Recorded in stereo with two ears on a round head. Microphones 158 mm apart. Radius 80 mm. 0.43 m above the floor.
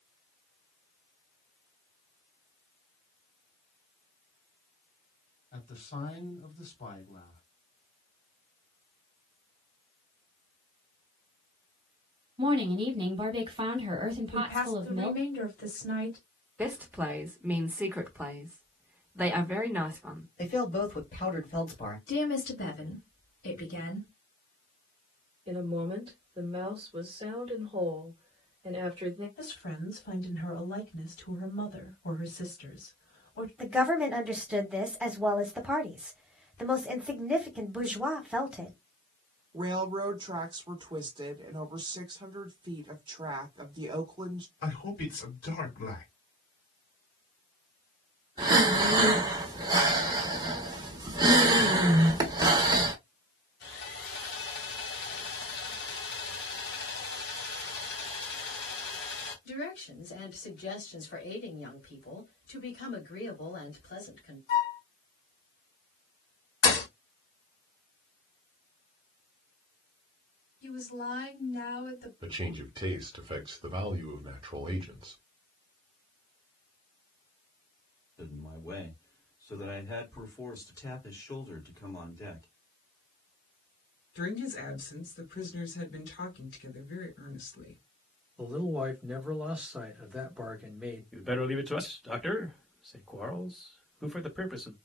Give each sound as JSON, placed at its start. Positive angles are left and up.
{"t": 5.5, "sound": "a man speaking", "side_deg": 50, "distance_m": 2.5}
{"t": 12.4, "sound": "a woman speaking", "side_deg": -30, "distance_m": 1.6}
{"t": 14.3, "sound": "a woman speaking", "side_deg": 55, "distance_m": 1.8}
{"t": 16.6, "sound": "a woman speaking", "side_deg": -10, "distance_m": 0.8}
{"t": 20.4, "sound": "a man speaking", "side_deg": 50, "distance_m": 1.5}
{"t": 22.1, "sound": "a woman speaking", "side_deg": 60, "distance_m": 2.5}
{"t": 25.5, "sound": "a woman speaking", "side_deg": -30, "distance_m": 1.3}
{"t": 29.4, "sound": "a woman speaking", "side_deg": 65, "distance_m": 2.5}
{"t": 33.6, "sound": "a woman speaking", "side_deg": -5, "distance_m": 0.8}
{"t": 39.5, "sound": "a woman speaking", "side_deg": -25, "distance_m": 0.9}
{"t": 44.6, "sound": "a man speaking", "side_deg": 60, "distance_m": 3.0}
{"t": 48.4, "sound": "breathing", "side_deg": -25, "distance_m": 0.9}
{"t": 53.6, "sound": "sawing", "side_deg": 65, "distance_m": 1.3}
{"t": 59.5, "sound": "a woman speaking", "side_deg": 70, "distance_m": 2.5}
{"t": 64.5, "sound": "a flute", "side_deg": 55, "distance_m": 0.6}
{"t": 66.6, "sound": "a thud", "side_deg": 75, "distance_m": 2.5}
{"t": 70.6, "sound": "a woman speaking", "side_deg": 70, "distance_m": 3.0}
{"t": 72.2, "sound": "a man speaking", "side_deg": -25, "distance_m": 0.8}
{"t": 78.2, "sound": "a man speaking", "side_deg": 20, "distance_m": 1.3}
{"t": 84.2, "sound": "a woman speaking", "side_deg": 75, "distance_m": 2.5}
{"t": 88.4, "sound": "a man speaking", "side_deg": -5, "distance_m": 1.0}
{"t": 91.1, "sound": "a man speaking", "side_deg": 0, "distance_m": 0.9}